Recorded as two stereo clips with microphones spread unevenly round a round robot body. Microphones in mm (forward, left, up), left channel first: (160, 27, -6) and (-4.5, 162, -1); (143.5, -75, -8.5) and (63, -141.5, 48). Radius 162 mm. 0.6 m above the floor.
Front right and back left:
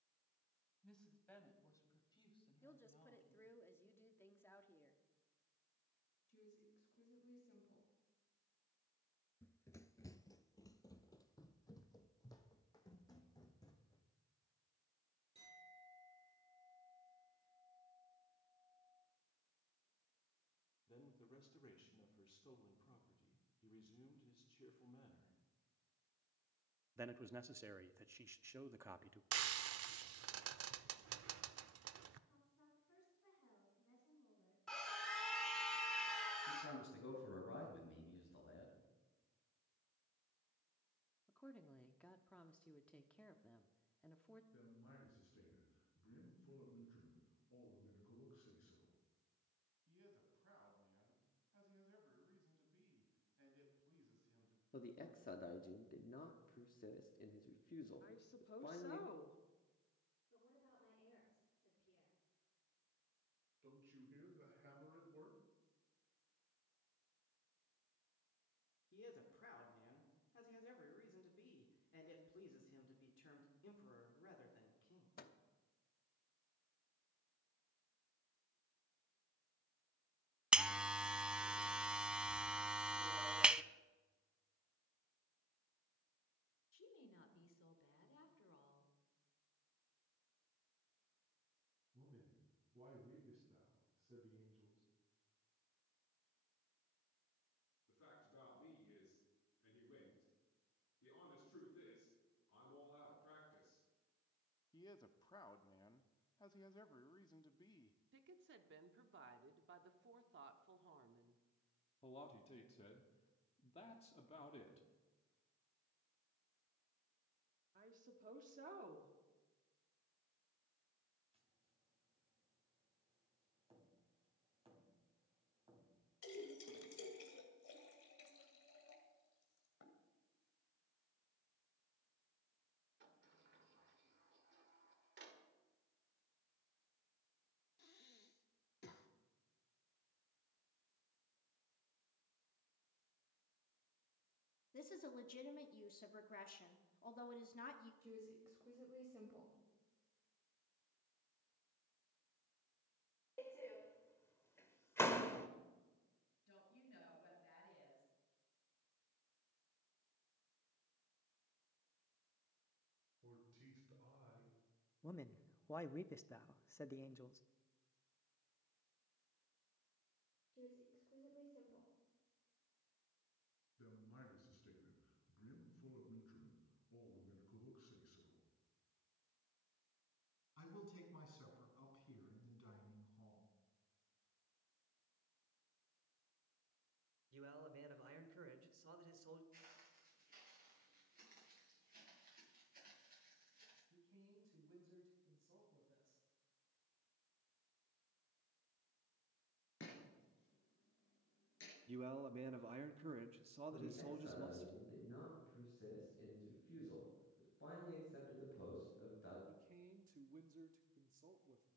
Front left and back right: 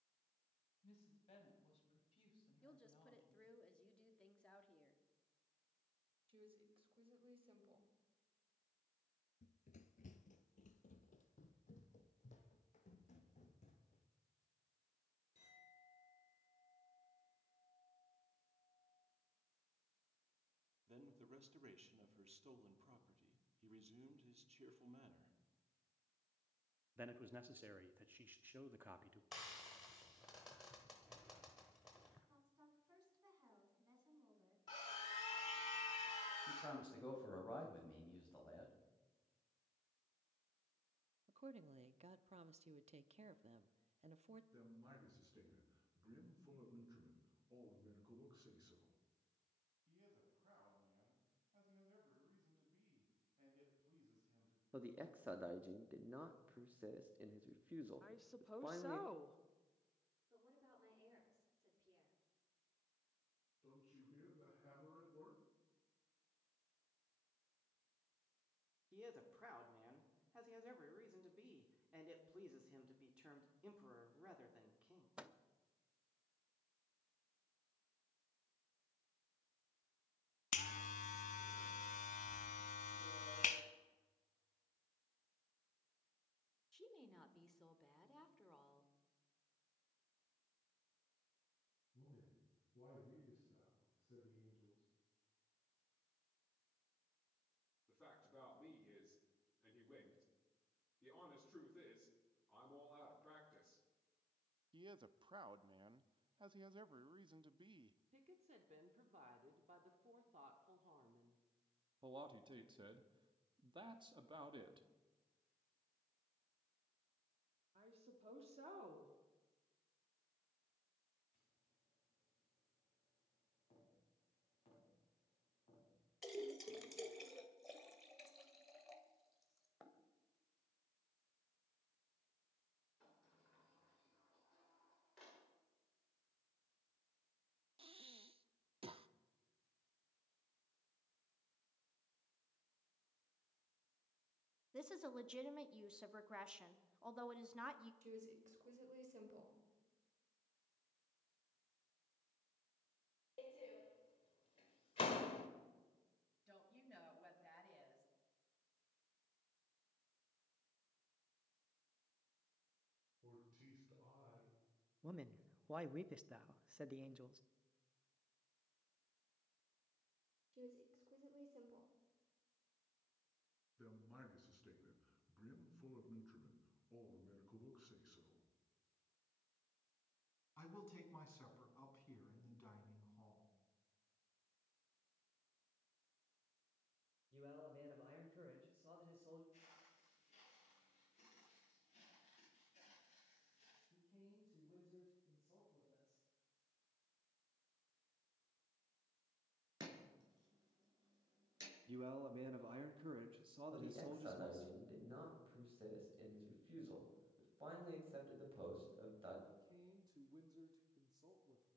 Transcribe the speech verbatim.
Missus Bennet was profuse in her You'll just put it acknowledgments. through as you do things out here. She was exquisitely simple. Then, with the restoration of her stolen property, he resumed his cheerful manner. Then it was necessary that she should show the copy to... Hast thou first beheld Meta Muller? You promised to go for a ride with me, mused the lad. Accordingly, God promised he would take care of them, and afford them Midas estate, brim full of nutriment, all when it could look say so. He is a proud man, as he has every reason to be, and it pleases him to... But the ex-Sadaijin did not persist in his refusal. I suppose finally... so. But what about my heirs? Said Pierre. Don't you hear the hammer at work? He is a proud man, as he has every reason to be, and it pleases him to be termed emperor rather than king. She may not be so bad after all. Woman, why weepest thou? Said the angels. The fact about me is, and he winked, the honest truth is, I'm all out of practice. He is a proud man, as he has every reason to be. Tickets had been provided by the forethoughtful Harmon. Lottie Tate said, that's about it. I suppose so. This is a legitimate use of regression, although it is not used. She was exquisitely simple. Don't you know what that is? Fortiste I. Woman, why weepest thou? Said the angels. She was exquisitely simple. The Midas estate, brim full of nutriment, all when it could look say so. I will take my supper up here in the dining hall. Yuel, a man of iron courage, saw that his soldier... He came to Windsor to consult with us. Yuel, a man of iron courage, saw that well, his soldiers must... did not persist in his refusal, but finally accepted the post of Dad. He came to Windsor to consult with us.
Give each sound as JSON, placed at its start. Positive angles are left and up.
{"t": 0.8, "sound": "a woman speaking", "azimuth_deg": 50, "distance_m": 4.0}
{"t": 2.6, "sound": "a woman speaking", "azimuth_deg": 30, "distance_m": 1.4}
{"t": 6.3, "sound": "a woman speaking", "azimuth_deg": -95, "distance_m": 3.0}
{"t": 9.4, "sound": "running footsteps", "azimuth_deg": 35, "distance_m": 0.6}
{"t": 15.3, "sound": "a clink", "azimuth_deg": 80, "distance_m": 8.5}
{"t": 20.9, "sound": "a man speaking", "azimuth_deg": -105, "distance_m": 1.5}
{"t": 27.0, "sound": "a man speaking", "azimuth_deg": 85, "distance_m": 0.6}
{"t": 29.3, "sound": "frying", "azimuth_deg": 130, "distance_m": 0.6}
{"t": 32.3, "sound": "a woman speaking", "azimuth_deg": -85, "distance_m": 6.0}
{"t": 34.7, "sound": "a scream", "azimuth_deg": 45, "distance_m": 1.7}
{"t": 36.5, "sound": "a man speaking", "azimuth_deg": -30, "distance_m": 3.5}
{"t": 41.3, "sound": "a woman speaking", "azimuth_deg": -120, "distance_m": 0.6}
{"t": 44.5, "sound": "a man speaking", "azimuth_deg": -90, "distance_m": 7.5}
{"t": 49.9, "sound": "a man speaking", "azimuth_deg": -175, "distance_m": 3.5}
{"t": 54.7, "sound": "a man speaking", "azimuth_deg": -35, "distance_m": 1.0}
{"t": 58.0, "sound": "a woman speaking", "azimuth_deg": -25, "distance_m": 0.9}
{"t": 60.3, "sound": "a woman speaking", "azimuth_deg": -85, "distance_m": 9.5}
{"t": 63.6, "sound": "a man speaking", "azimuth_deg": 110, "distance_m": 9.5}
{"t": 68.9, "sound": "a man speaking", "azimuth_deg": -40, "distance_m": 2.0}
{"t": 75.2, "sound": "a microwave", "azimuth_deg": -30, "distance_m": 0.8}
{"t": 80.5, "sound": "a buzzer", "azimuth_deg": 55, "distance_m": 0.7}
{"t": 86.7, "sound": "a woman speaking", "azimuth_deg": -35, "distance_m": 1.9}
{"t": 91.9, "sound": "a man speaking", "azimuth_deg": 80, "distance_m": 5.5}
{"t": 97.9, "sound": "a man speaking", "azimuth_deg": -45, "distance_m": 7.5}
{"t": 104.7, "sound": "a man speaking", "azimuth_deg": -80, "distance_m": 0.6}
{"t": 108.1, "sound": "a woman speaking", "azimuth_deg": 160, "distance_m": 1.0}
{"t": 112.0, "sound": "a man speaking", "azimuth_deg": -80, "distance_m": 1.0}
{"t": 117.8, "sound": "a woman speaking", "azimuth_deg": 170, "distance_m": 1.3}
{"t": 121.3, "sound": "tapping", "azimuth_deg": 80, "distance_m": 5.0}
{"t": 126.2, "sound": "a splash", "azimuth_deg": -45, "distance_m": 2.5}
{"t": 133.0, "sound": "a sliding door", "azimuth_deg": 110, "distance_m": 2.0}
{"t": 137.8, "sound": "breathing", "azimuth_deg": -80, "distance_m": 0.6}
{"t": 144.7, "sound": "a woman speaking", "azimuth_deg": -25, "distance_m": 1.1}
{"t": 148.0, "sound": "a woman speaking", "azimuth_deg": -140, "distance_m": 2.5}
{"t": 153.4, "sound": "a door slam", "azimuth_deg": 40, "distance_m": 1.5}
{"t": 156.5, "sound": "a woman speaking", "azimuth_deg": -60, "distance_m": 10.0}
{"t": 163.2, "sound": "a man speaking", "azimuth_deg": 180, "distance_m": 2.5}
{"t": 165.0, "sound": "a man speaking", "azimuth_deg": 15, "distance_m": 0.6}
{"t": 170.5, "sound": "a woman speaking", "azimuth_deg": -105, "distance_m": 1.7}
{"t": 173.8, "sound": "a man speaking", "azimuth_deg": -55, "distance_m": 6.5}
{"t": 180.6, "sound": "a man speaking", "azimuth_deg": -30, "distance_m": 6.5}
{"t": 187.3, "sound": "a man speaking", "azimuth_deg": 145, "distance_m": 1.6}
{"t": 189.5, "sound": "footsteps", "azimuth_deg": 90, "distance_m": 8.5}
{"t": 193.9, "sound": "a man speaking", "azimuth_deg": 120, "distance_m": 3.5}
{"t": 199.8, "sound": "chopping", "azimuth_deg": -95, "distance_m": 6.0}
{"t": 201.9, "sound": "a man speaking", "azimuth_deg": 160, "distance_m": 0.6}
{"t": 203.7, "sound": "a man speaking", "azimuth_deg": -95, "distance_m": 4.0}
{"t": 209.5, "sound": "a man speaking", "azimuth_deg": 140, "distance_m": 0.8}